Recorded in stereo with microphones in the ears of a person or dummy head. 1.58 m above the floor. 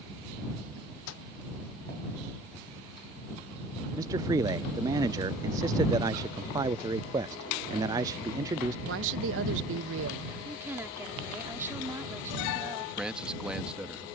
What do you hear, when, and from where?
1.1 s a microwave: 75° left (ahead or behind)
4.0 s a man speaking: 20° right (ahead or behind)
8.9 s a woman speaking: 75° right (ahead or behind)
10.4 s a woman speaking: 15° right (ahead or behind)
13.0 s a man speaking: 5° right (ahead or behind)